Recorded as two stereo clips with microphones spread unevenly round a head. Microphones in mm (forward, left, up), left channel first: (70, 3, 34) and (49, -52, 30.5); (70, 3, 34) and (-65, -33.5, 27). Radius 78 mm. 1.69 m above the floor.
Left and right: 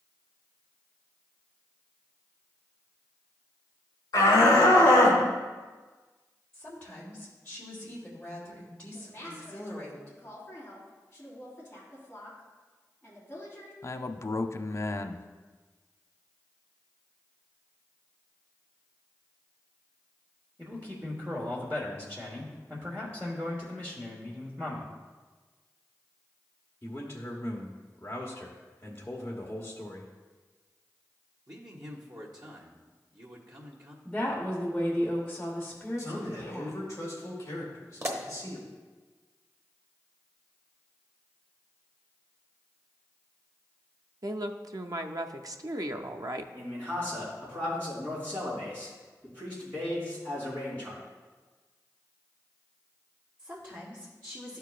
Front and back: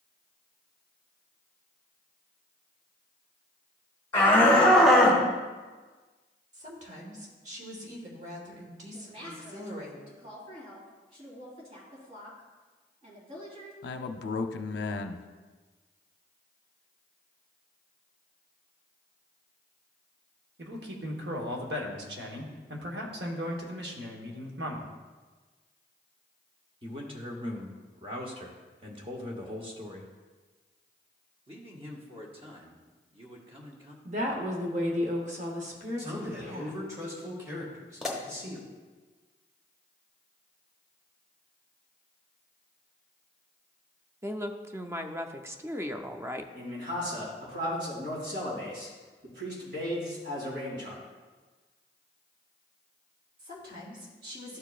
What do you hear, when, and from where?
4.1 s a shout: 90° left, 2 m; by 5.2 s 115° left, 1.4 m
6.5 s a woman speaking: 150° left, 1.6 m
8.9 s a woman speaking: 145° left, 3 m
13.8 s a man speaking: 25° left, 0.5 m
20.6 s a man speaking: straight behind, 1.1 m
26.8 s a man speaking: 135° left, 1.0 m
31.5 s a man speaking: 115° right, 1.3 m
34.0 s a woman speaking: 150° left, 1.0 m
36.0 s a man speaking: 125° left, 2.0 m
38.0 s a pop: 75° right, 1.0 m
44.2 s a woman speaking: 90° right, 0.5 m
46.5 s a man speaking: 170° right, 3.5 m
53.4 s a woman speaking: 160° right, 3 m